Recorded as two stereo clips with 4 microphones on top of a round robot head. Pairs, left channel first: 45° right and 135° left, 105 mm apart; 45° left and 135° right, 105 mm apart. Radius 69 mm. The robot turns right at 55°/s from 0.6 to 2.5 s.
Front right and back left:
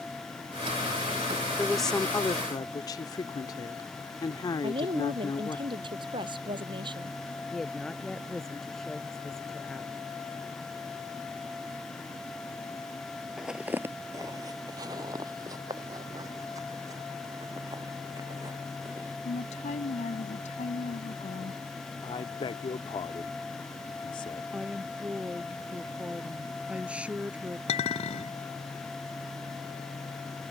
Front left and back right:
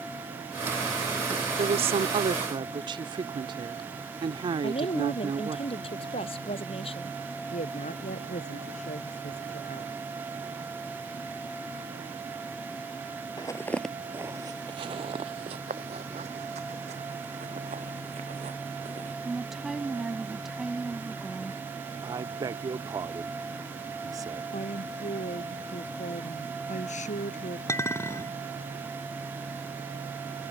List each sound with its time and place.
1.6 s a woman speaking: 145° right; by 5.6 s 95° right
4.6 s a woman speaking: 85° left
7.5 s a woman speaking: 40° left
13.4 s footsteps: 50° left; by 19.1 s 165° right
19.2 s a woman speaking: 45° right
22.0 s a man speaking: 85° right
24.5 s a woman speaking: 55° left
27.7 s a clink: 20° right